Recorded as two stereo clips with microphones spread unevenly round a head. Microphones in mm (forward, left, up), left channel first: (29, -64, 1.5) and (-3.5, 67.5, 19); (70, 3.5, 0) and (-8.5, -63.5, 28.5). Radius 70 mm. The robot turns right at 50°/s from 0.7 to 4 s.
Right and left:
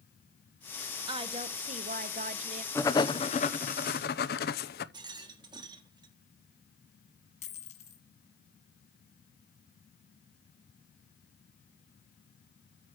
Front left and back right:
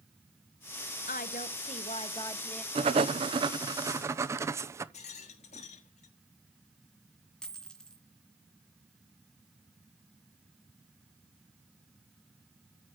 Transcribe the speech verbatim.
I don't see why God did.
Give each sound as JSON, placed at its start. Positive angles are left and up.
{"t": 1.1, "sound": "a woman speaking", "azimuth_deg": 55, "distance_m": 0.9}
{"t": 2.8, "sound": "writing", "azimuth_deg": -155, "distance_m": 0.7}
{"t": 4.9, "sound": "a rattle", "azimuth_deg": 65, "distance_m": 1.4}
{"t": 7.4, "sound": "a dropped coin", "azimuth_deg": -55, "distance_m": 2.0}